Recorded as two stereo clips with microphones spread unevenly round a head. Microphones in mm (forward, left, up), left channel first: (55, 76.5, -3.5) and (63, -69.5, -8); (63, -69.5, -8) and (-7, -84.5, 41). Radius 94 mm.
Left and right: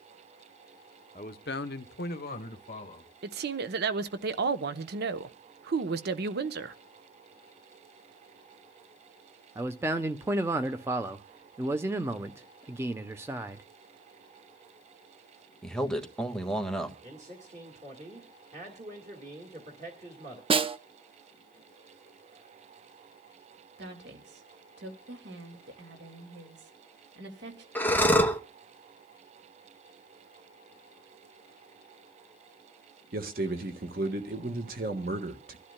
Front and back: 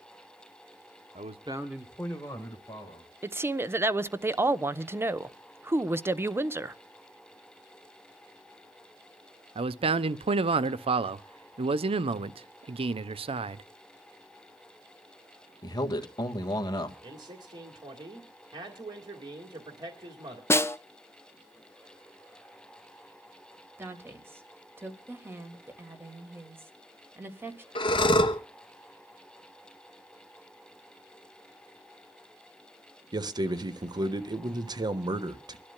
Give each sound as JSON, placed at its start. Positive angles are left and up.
{"t": 1.1, "sound": "a man speaking", "azimuth_deg": 155, "distance_m": 0.6}
{"t": 3.2, "sound": "a woman speaking", "azimuth_deg": -100, "distance_m": 0.8}
{"t": 9.6, "sound": "a man speaking", "azimuth_deg": -160, "distance_m": 0.7}
{"t": 15.6, "sound": "a man speaking", "azimuth_deg": 5, "distance_m": 1.7}
{"t": 17.0, "sound": "a man speaking", "azimuth_deg": -145, "distance_m": 1.8}
{"t": 20.5, "sound": "a snare drum", "azimuth_deg": -35, "distance_m": 0.8}
{"t": 23.8, "sound": "a woman speaking", "azimuth_deg": -110, "distance_m": 2.0}
{"t": 27.8, "sound": "breathing", "azimuth_deg": 15, "distance_m": 1.3}
{"t": 33.1, "sound": "a man speaking", "azimuth_deg": -135, "distance_m": 1.2}